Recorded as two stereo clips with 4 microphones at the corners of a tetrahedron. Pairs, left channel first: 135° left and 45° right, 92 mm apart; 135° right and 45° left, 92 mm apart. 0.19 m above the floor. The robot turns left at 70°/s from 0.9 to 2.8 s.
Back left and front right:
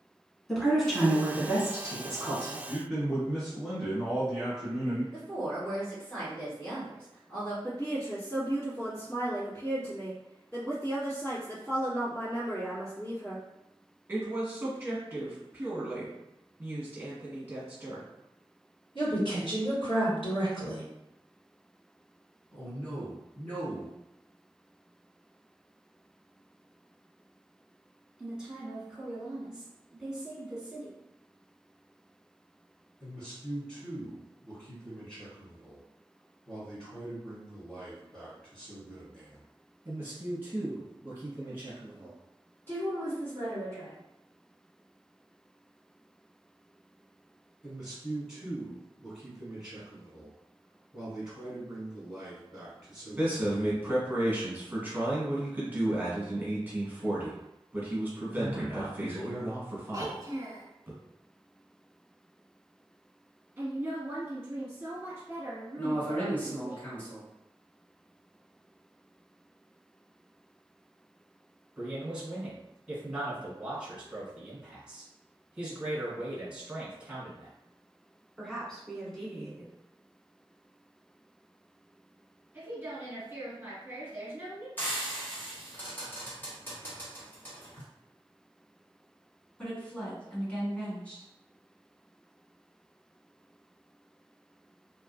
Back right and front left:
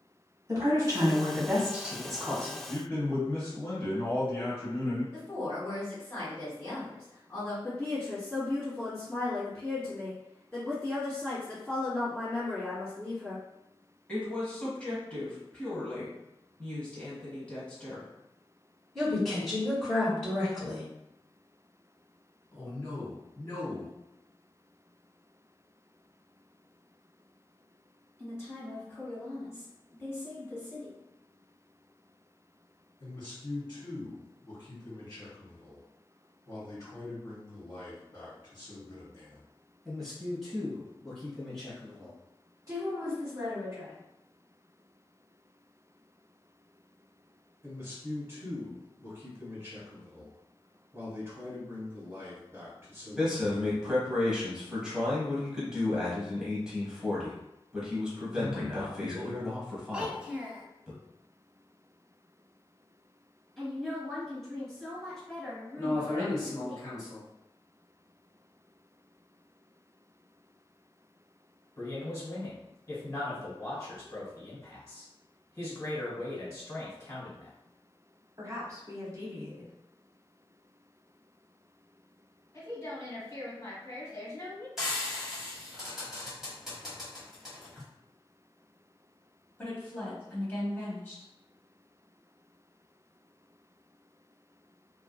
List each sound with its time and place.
0.5 s a woman speaking: 45° left, 1.2 m; by 2.6 s 70° right, 1.2 m
2.7 s a man speaking: 155° right, 1.4 m; by 5.0 s 165° right, 1.4 m
5.1 s a woman speaking: 175° right, 1.5 m
7.6 s a woman speaking: 155° left, 1.8 m
14.1 s a woman speaking: 75° right, 1.4 m
18.9 s a woman speaking: 140° left, 2.0 m
22.5 s a man speaking: 155° right, 1.8 m
28.2 s a woman speaking: 115° right, 1.5 m
33.0 s a man speaking: 155° right, 1.8 m
39.9 s a man speaking: 60° right, 1.1 m
42.7 s a woman speaking: 90° left, 1.9 m
47.6 s a man speaking: 30° left, 1.2 m
53.1 s a man speaking: 25° right, 1.1 m
58.3 s a man speaking: 30° right, 1.1 m
59.9 s a child speaking: 30° right, 0.7 m
63.6 s a woman speaking: 55° right, 1.6 m
65.8 s a man speaking: 160° right, 1.7 m
71.8 s a man speaking: 115° right, 1.6 m
78.4 s a woman speaking: 55° left, 1.2 m
82.5 s a woman speaking: 100° right, 1.4 m
84.8 s frying: 120° left, 1.5 m
89.6 s a woman speaking: 170° right, 1.1 m